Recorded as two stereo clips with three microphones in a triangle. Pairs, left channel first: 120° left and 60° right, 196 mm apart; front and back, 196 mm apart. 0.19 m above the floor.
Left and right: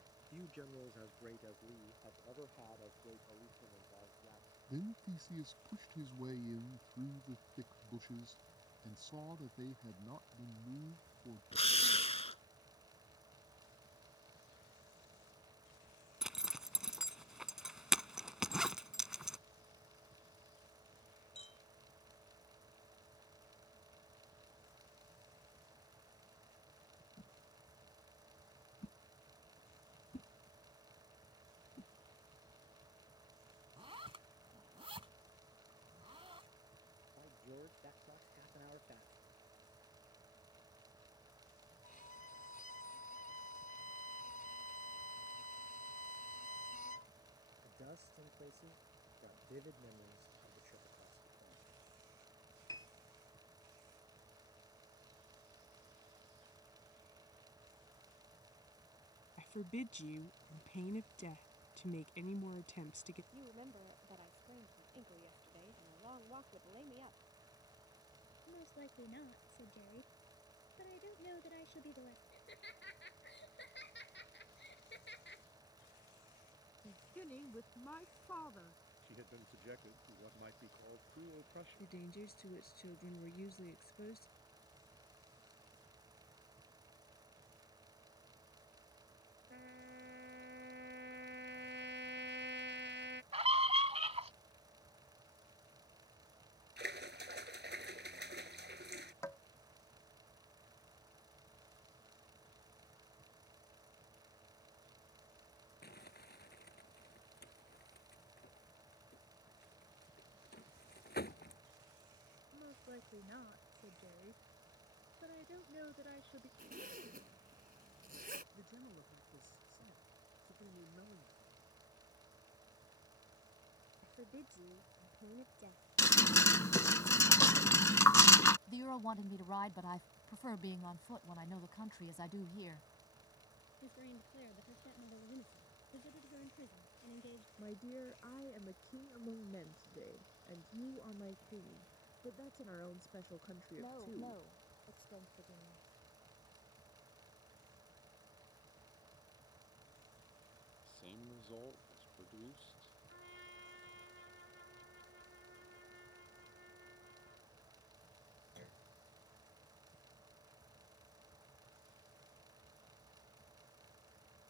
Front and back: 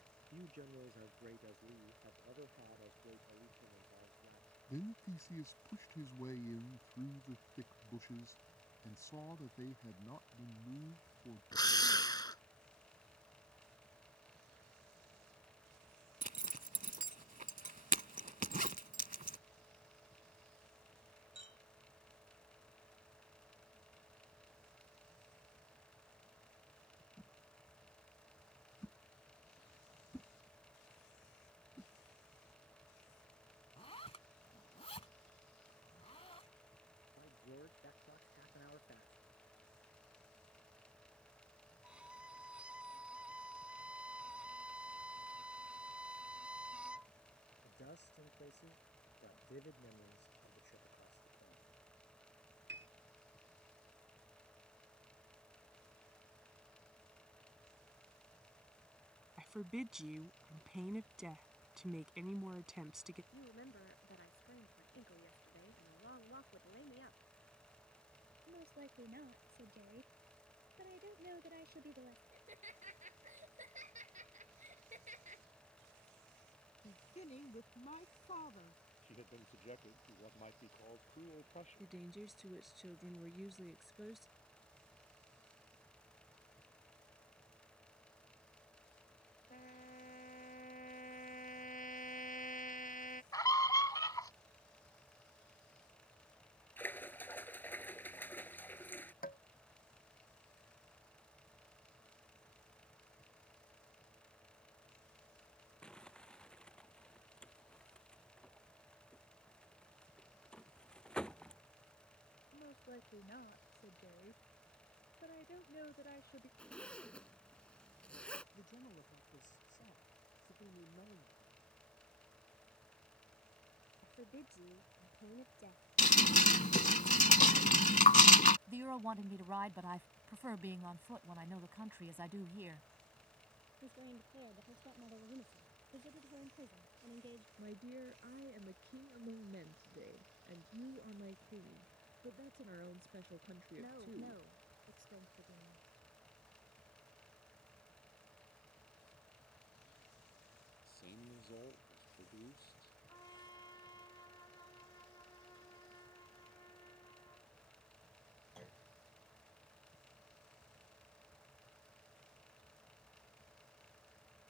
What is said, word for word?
Few generals as great as Lee have ever had as great a lieutenant as that. Then Theseus pushed his way in through the thick bushes and saw that they had not been moved for days. That clock's half an hour fast. The dust in places brought vivid memories of the trip across the plain. I forbid you, on pain of death, to make any more attempts to get... You remember that I sprained my ankle yesterday, and a long walk would lay me up. Most likely not, said Jerry. But I don't know that I shall be the less... Beginning with my father. She had been subjected to what might be called cruel pressure. The dangers to which children were usually exposed. Likely not, said Jerry. But I don't know that I shall be... The general effect was sad, something you know. I forbid you, on pain of death. The Earl wanted me to ride, but I prefer being on foot when I know the country as I do here. His Grain declared that her stepmother was innocent, visited her in prison, and engaged... My dear, I am a king among men today, and you are my queen. But that's in our own special country of no, two. No, no. Extend Virginia. Same result was produced.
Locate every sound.
0.3 s a man speaking: 150° right; by 4.6 s 160° right
4.7 s a man speaking: 45° right
11.5 s a drill: 65° left
16.2 s a zipper: 145° right
21.4 s a clink: 175° left
27.2 s a whoosh: 80° left
33.8 s a zipper: 25° right
37.2 s a man speaking: 15° right
41.8 s a violin: 95° left
47.6 s a man speaking: 30° right
52.7 s a piano: 170° right
59.4 s a woman speaking: 95° left
63.3 s a woman speaking: straight ahead
68.5 s a woman speaking: 145° left
72.3 s laughter: 130° left
76.8 s a woman speaking: 40° left
79.0 s a man speaking: 55° right
81.8 s a woman speaking: 90° left
89.5 s a trumpet: 45° right
93.3 s a scream: 55° right
96.8 s a splash: 80° right
99.2 s tapping: 45° left
105.8 s crumpling: 85° left
112.5 s a woman speaking: 35° right
116.6 s a zipper: 85° right
118.5 s a man speaking: 50° right
124.0 s a woman speaking: 35° right
126.0 s dripping: 50° left
128.7 s a woman speaking: 125° left
133.8 s a woman speaking: 115° left
137.6 s a woman speaking: 165° right
143.8 s a woman speaking: 175° right
150.8 s a man speaking: 35° left
153.1 s a trumpet: 70° right
158.6 s a clunk: 85° right